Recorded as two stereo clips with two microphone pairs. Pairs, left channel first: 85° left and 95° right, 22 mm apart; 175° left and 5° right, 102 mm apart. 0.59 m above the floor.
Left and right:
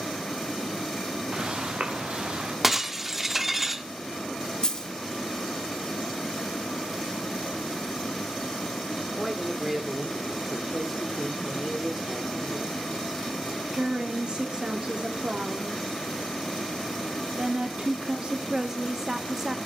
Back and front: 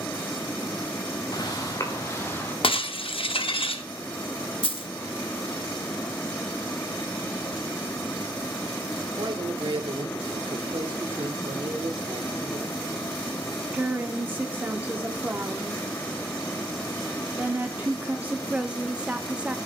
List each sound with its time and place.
1.3 s footsteps: 145° right, 2.5 m; by 2.5 s 115° right, 3.5 m
2.6 s breaking glass: 175° right, 0.6 m
4.6 s a dropped coin: 145° left, 0.9 m
9.2 s a man speaking: 10° right, 1.7 m
13.7 s a woman speaking: 70° right, 1.1 m
18.5 s a woman speaking: 65° right, 0.6 m